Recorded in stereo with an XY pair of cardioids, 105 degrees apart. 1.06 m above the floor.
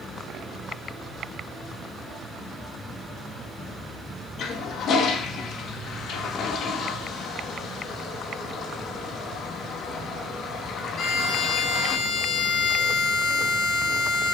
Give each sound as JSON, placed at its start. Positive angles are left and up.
{"t": 4.4, "sound": "a toilet flushing", "azimuth_deg": 70, "distance_m": 1.7}
{"t": 11.0, "sound": "a violin", "azimuth_deg": 55, "distance_m": 2.5}